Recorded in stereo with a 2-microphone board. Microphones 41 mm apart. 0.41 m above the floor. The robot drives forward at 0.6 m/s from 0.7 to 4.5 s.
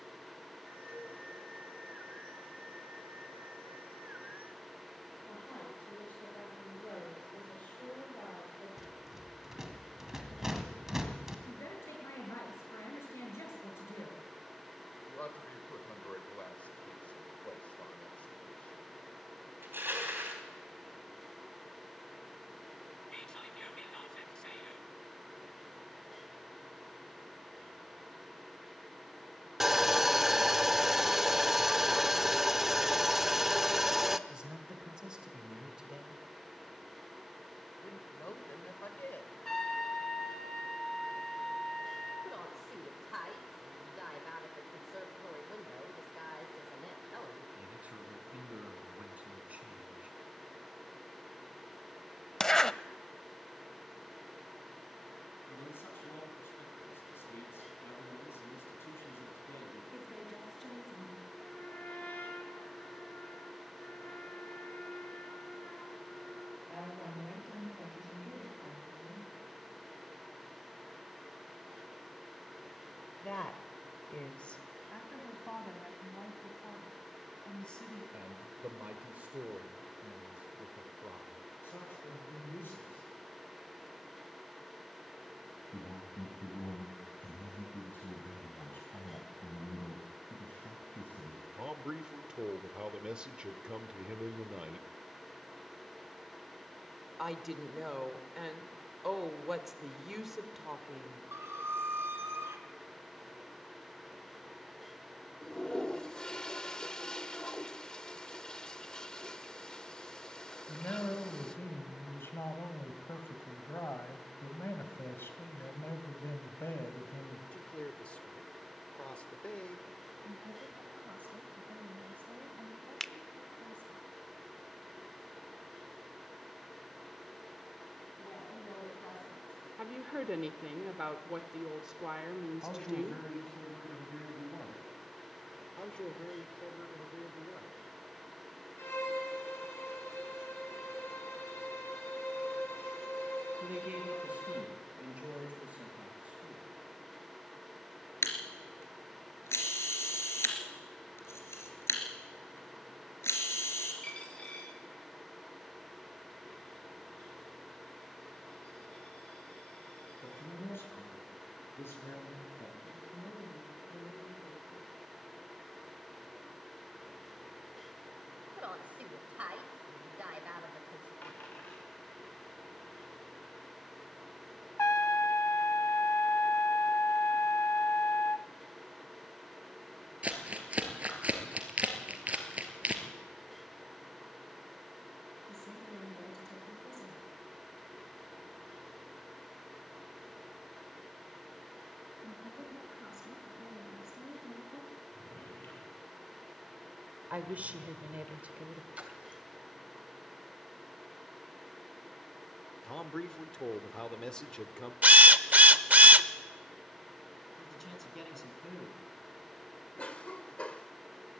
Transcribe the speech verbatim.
You better take my advice, for I understand just what to do. You ought to be put under a glass case and placed on an execution. Is not the princess to be married today? Wouldn't know them if I did. Put on a suit of tights and dive out of the conservatory window disguised as Annette Heller. Inexorable finger of the winsome change. Within such long perspectives, the states, governments, and institutions of today would... If they just chose me. Adam one night and twenty hundred Anton. That is... After her father had from life departed, and the city... And the mighty story ends with a cry. Such would have been useless. She walked into the room, and as she did so, her voice faltered from the widow. She was shocked to say... Tom briefly told of how the message had come to him in the night. I didn't know, and oh, what's the use of talking? The narrow ravine was not only perfectly dry, but manifestly had never been the bed of any... To clear the smoke, cross the bay, and ever have crossed it very nicely and pleasantly gracefully. Well, no, it doesn't. Have you heard anything about what the old squire means How's to do? How's your very clever and agreeable wife? How's your very clever and agreeable wife? So they gave up the scene, and George was sent back to school. But for the most part, this family kept very, very open. Put on a suit of tights and dive out of the conservatory. He sent men there to take me prisoner. And ever have crossed it very nicely and pleasantly. I wish she had been able to go to... Tom briefly told of how the message had come... Here's the chance of getting some food.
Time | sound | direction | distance
0.9 | a cowbell | 30° right (ahead or behind) | 5.5 m
5.3 | a woman speaking | 40° left (ahead or behind) | 10 m
8.8 | a rattle | 10° right (ahead or behind) | 2.5 m
11.4 | a woman speaking | 80° left | 7 m
15.1 | a man speaking | 35° left (ahead or behind) | 1.9 m
19.6 | crushing | 55° right (ahead or behind) | 3.5 m
23.1 | whispering | 20° left (ahead or behind) | 1.4 m
29.6 | sawing | 10° right (ahead or behind) | 0.8 m
34.3 | a man speaking | 20° right (ahead or behind) | 2 m
37.8 | a woman speaking | 50° left (ahead or behind) | 1.6 m
39.5 | a trumpet | 10° left (ahead or behind) | 6 m
42.2 | a woman speaking | 5° left (ahead or behind) | 1.5 m
47.5 | a man speaking | 30° right (ahead or behind) | 3.5 m
52.4 | a zipper | 15° left (ahead or behind) | 0.5 m
55.5 | a man speaking | 60° left (ahead or behind) | 4.5 m
59.9 | a woman speaking | 5° left (ahead or behind) | 7 m
61.3 | a trumpet | 40° left (ahead or behind) | 2.5 m
66.7 | a woman speaking | centre (ahead or behind) | 9.5 m
73.2 | a woman speaking | 30° left (ahead or behind) | 1.5 m
74.9 | a woman speaking | 20° left (ahead or behind) | 3 m
78.1 | a man speaking | 40° right (ahead or behind) | 1.5 m
81.6 | a man speaking | 60° left (ahead or behind) | 8.5 m
85.7 | a man speaking | 55° left (ahead or behind) | 3 m
91.5 | a man speaking | 20° right (ahead or behind) | 1.1 m
97.2 | a woman speaking | 5° right (ahead or behind) | 1.5 m
101.3 | a squeak | 85° right | 1.5 m
105.4 | a toilet flushing | 20° left (ahead or behind) | 0.9 m
110.7 | a man speaking | 65° left (ahead or behind) | 2.5 m
117.5 | a man speaking | 30° left (ahead or behind) | 1.3 m
120.2 | a woman speaking | 50° right (ahead or behind) | 2 m
123.0 | a finger snap | 5° left (ahead or behind) | 0.6 m
128.2 | a woman speaking | 45° left (ahead or behind) | 3.5 m
129.8 | a woman speaking | 15° right (ahead or behind) | 1.0 m
132.6 | a man speaking | 15° left (ahead or behind) | 3 m
135.8 | a man speaking | 25° left (ahead or behind) | 1.6 m
138.8 | a violin | 65° left (ahead or behind) | 4.5 m
143.6 | a man speaking | 35° right (ahead or behind) | 7 m
148.2 | a camera shutter | 85° left | 3 m
154.0 | a dropped coin | 30° left (ahead or behind) | 5 m
160.2 | a man speaking | 65° left (ahead or behind) | 6.5 m
162.8 | a woman speaking | 75° left (ahead or behind) | 6 m
168.6 | a woman speaking | 35° right (ahead or behind) | 1.9 m
171.2 | a dropped coin | 45° left (ahead or behind) | 8.5 m
174.8 | a trumpet | 85° left | 0.8 m
180.2 | crumpling | 30° right (ahead or behind) | 2.5 m
185.5 | a woman speaking | 10° left (ahead or behind) | 10 m
192.2 | a woman speaking | 10° right (ahead or behind) | 6.5 m
195.1 | a drawer | 55° left (ahead or behind) | 8 m
197.3 | a woman speaking | 35° right (ahead or behind) | 1.4 m
199.0 | a splash | 30° right (ahead or behind) | 2.5 m
202.8 | a man speaking | 20° left (ahead or behind) | 1.0 m
205.0 | a drill | 40° right (ahead or behind) | 0.6 m
207.6 | a man speaking | 5° left (ahead or behind) | 4 m
210.0 | a cough | 30° left (ahead or behind) | 1.3 m